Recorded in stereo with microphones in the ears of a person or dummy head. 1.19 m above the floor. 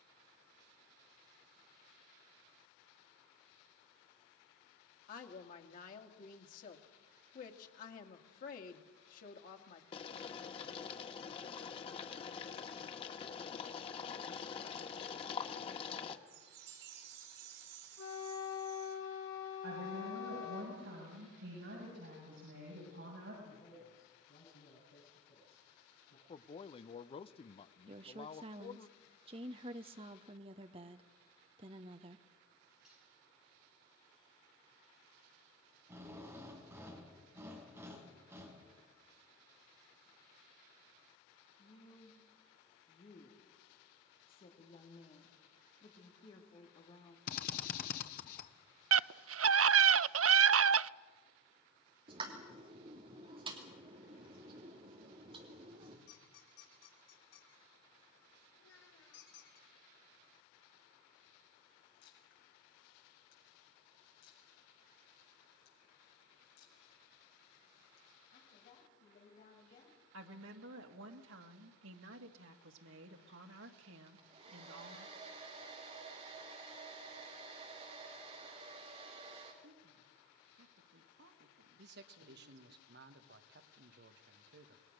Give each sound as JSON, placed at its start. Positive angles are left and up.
{"t": 5.1, "sound": "a woman speaking", "side_deg": 55, "distance_m": 2.0}
{"t": 9.9, "sound": "boiling", "side_deg": 35, "distance_m": 1.4}
{"t": 16.3, "sound": "a chime", "side_deg": -80, "distance_m": 4.0}
{"t": 18.0, "sound": "a flute", "side_deg": 80, "distance_m": 3.0}
{"t": 19.6, "sound": "a woman speaking", "side_deg": -65, "distance_m": 7.5}
{"t": 23.4, "sound": "a man speaking", "side_deg": 50, "distance_m": 10.0}
{"t": 26.3, "sound": "a man speaking", "side_deg": 25, "distance_m": 0.8}
{"t": 27.9, "sound": "a woman speaking", "side_deg": -35, "distance_m": 0.7}
{"t": 32.9, "sound": "cutlery clinking", "side_deg": -5, "distance_m": 7.5}
{"t": 35.9, "sound": "a drill", "side_deg": -15, "distance_m": 4.5}
{"t": 41.6, "sound": "a woman speaking", "side_deg": 30, "distance_m": 2.5}
{"t": 47.3, "sound": "a drill", "side_deg": 60, "distance_m": 1.3}
{"t": 48.9, "sound": "a scream", "side_deg": -85, "distance_m": 0.6}
{"t": 52.1, "sound": "a pop", "side_deg": -30, "distance_m": 2.5}
{"t": 56.1, "sound": "a squeak", "side_deg": 70, "distance_m": 4.5}
{"t": 58.6, "sound": "a child speaking", "side_deg": 75, "distance_m": 2.5}
{"t": 62.0, "sound": "a camera shutter", "side_deg": 65, "distance_m": 8.5}
{"t": 68.3, "sound": "a woman speaking", "side_deg": 50, "distance_m": 8.0}
{"t": 70.1, "sound": "a woman speaking", "side_deg": -80, "distance_m": 2.0}
{"t": 74.1, "sound": "a hair dryer", "side_deg": -35, "distance_m": 3.5}
{"t": 79.6, "sound": "a woman speaking", "side_deg": -80, "distance_m": 2.5}
{"t": 81.8, "sound": "a man speaking", "side_deg": -60, "distance_m": 1.3}